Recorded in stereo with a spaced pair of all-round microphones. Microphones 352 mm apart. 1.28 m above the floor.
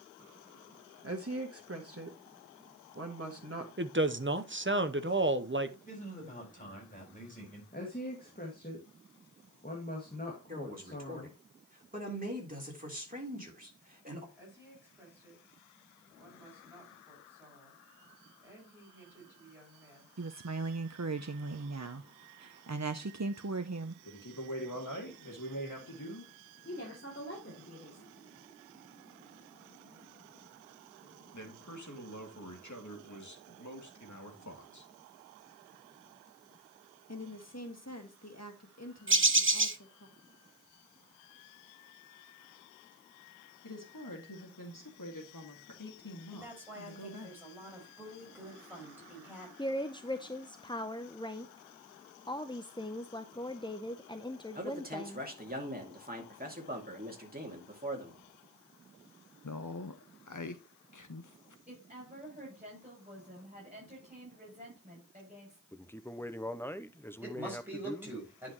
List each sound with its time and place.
1.0 s a woman speaking: 45° right (ahead or behind), 1.3 m
3.8 s a woman speaking: 35° right (ahead or behind), 0.7 m
5.8 s a man speaking: 25° left (ahead or behind), 5 m
7.7 s a woman speaking: 25° left (ahead or behind), 2 m
10.5 s a man speaking: 25° right (ahead or behind), 3.5 m
14.3 s a woman speaking: 5° right (ahead or behind), 7 m
20.2 s a woman speaking: 55° right (ahead or behind), 0.6 m
24.1 s a man speaking: 70° left (ahead or behind), 2 m
26.6 s a woman speaking: 35° left (ahead or behind), 3.5 m
31.3 s a man speaking: 60° left (ahead or behind), 2.5 m
37.1 s a woman speaking: 50° left (ahead or behind), 1.9 m
39.1 s a bird: 40° right (ahead or behind), 0.7 m
43.6 s a woman speaking: 75° left (ahead or behind), 2.0 m
46.3 s a woman speaking: 5° right (ahead or behind), 5.5 m
49.6 s a woman speaking: 15° left (ahead or behind), 0.5 m
54.5 s a man speaking: 25° right (ahead or behind), 2.5 m
59.4 s a man speaking: 65° left (ahead or behind), 0.7 m
61.7 s a woman speaking: 25° right (ahead or behind), 7 m
65.7 s a man speaking: 5° left (ahead or behind), 0.6 m
67.2 s a man speaking: 5° right (ahead or behind), 6 m